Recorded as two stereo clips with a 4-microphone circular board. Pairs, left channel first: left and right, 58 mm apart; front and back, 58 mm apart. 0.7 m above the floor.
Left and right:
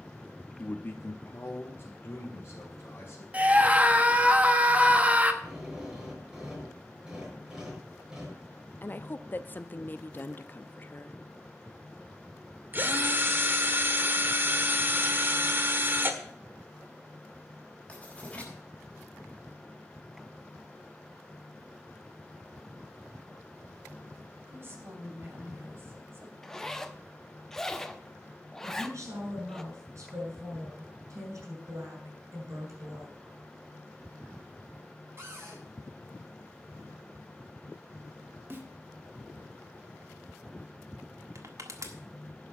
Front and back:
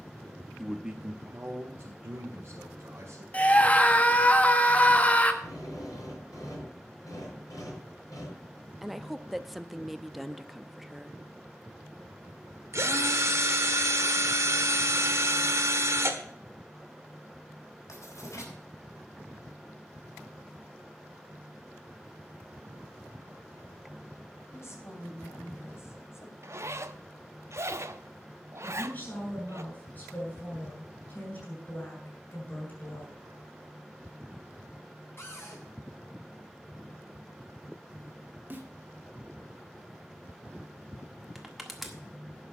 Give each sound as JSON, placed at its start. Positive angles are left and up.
{"t": 0.6, "sound": "a man speaking", "azimuth_deg": 80, "distance_m": 0.7}
{"t": 3.3, "sound": "a scream", "azimuth_deg": -45, "distance_m": 1.1}
{"t": 5.4, "sound": "a drill", "azimuth_deg": -15, "distance_m": 6.5}
{"t": 8.8, "sound": "a woman speaking", "azimuth_deg": 90, "distance_m": 0.5}
{"t": 12.7, "sound": "a drill", "azimuth_deg": -145, "distance_m": 1.3}
{"t": 17.9, "sound": "writing", "azimuth_deg": 25, "distance_m": 3.5}
{"t": 24.5, "sound": "a woman speaking", "azimuth_deg": -40, "distance_m": 3.5}
{"t": 26.4, "sound": "a zipper", "azimuth_deg": 170, "distance_m": 0.7}
{"t": 28.6, "sound": "a woman speaking", "azimuth_deg": -60, "distance_m": 7.0}
{"t": 35.2, "sound": "a cupboard door", "azimuth_deg": -45, "distance_m": 4.5}
{"t": 38.5, "sound": "a snare drum", "azimuth_deg": -135, "distance_m": 1.7}
{"t": 41.4, "sound": "crushing", "azimuth_deg": -90, "distance_m": 1.5}